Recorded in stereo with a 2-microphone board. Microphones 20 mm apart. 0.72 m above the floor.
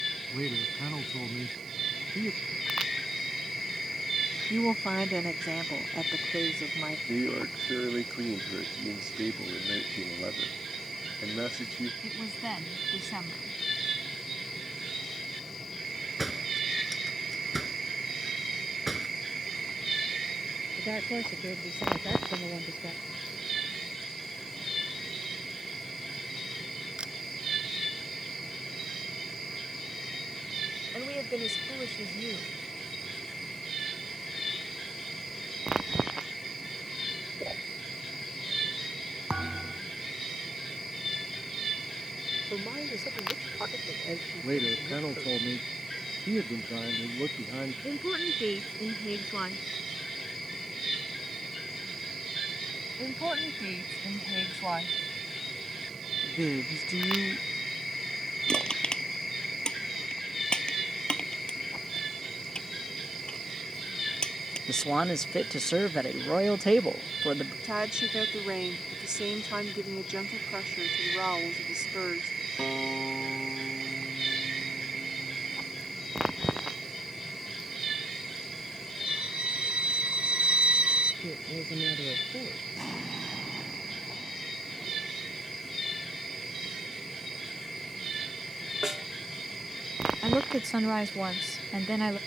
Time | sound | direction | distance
0.3 | a man speaking | 50° left (ahead or behind) | ?
4.5 | a woman speaking | 40° left (ahead or behind) | ?
7.1 | a man speaking | 40° right (ahead or behind) | ?
12.0 | a woman speaking | centre (ahead or behind) | ?
16.2 | a door slam | 5° left (ahead or behind) | ?
20.8 | a woman speaking | 85° right | ?
27.0 | a camera shutter | 50° right (ahead or behind) | ?
30.9 | a woman speaking | 5° right (ahead or behind) | ?
37.4 | a whoosh | 60° right (ahead or behind) | ?
39.3 | a thud | 75° right (ahead or behind) | ?
42.5 | a man speaking | 5° right (ahead or behind) | ?
44.4 | a man speaking | centre (ahead or behind) | ?
47.8 | a woman speaking | 50° left (ahead or behind) | ?
53.0 | a woman speaking | 15° right (ahead or behind) | ?
56.2 | a woman speaking | 10° right (ahead or behind) | ?
58.5 | crushing | 55° left (ahead or behind) | ?
64.7 | a man speaking | 30° left (ahead or behind) | ?
67.6 | a woman speaking | 50° right (ahead or behind) | ?
72.6 | a guitar | 35° left (ahead or behind) | ?
79.1 | a violin | 85° right | ?
81.2 | a woman speaking | 65° left (ahead or behind) | ?
82.8 | an explosion | 25° left (ahead or behind) | ?
88.8 | a snare drum | 35° right (ahead or behind) | ?
90.2 | a woman speaking | 15° left (ahead or behind) | ?